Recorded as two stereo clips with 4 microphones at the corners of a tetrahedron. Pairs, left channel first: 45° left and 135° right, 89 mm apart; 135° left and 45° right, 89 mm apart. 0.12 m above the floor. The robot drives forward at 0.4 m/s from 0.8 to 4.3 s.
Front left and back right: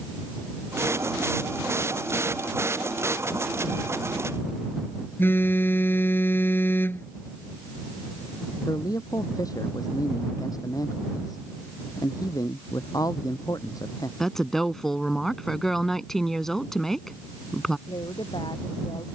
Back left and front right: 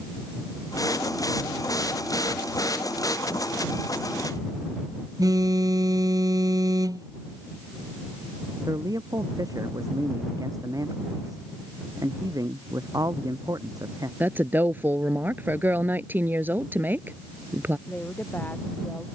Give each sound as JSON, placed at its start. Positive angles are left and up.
{"t": 5.2, "sound": "a phone buzzing", "azimuth_deg": -15}
{"t": 8.7, "sound": "a man speaking", "azimuth_deg": 0}
{"t": 14.2, "sound": "a woman speaking", "azimuth_deg": -35}
{"t": 17.9, "sound": "a woman speaking", "azimuth_deg": 65}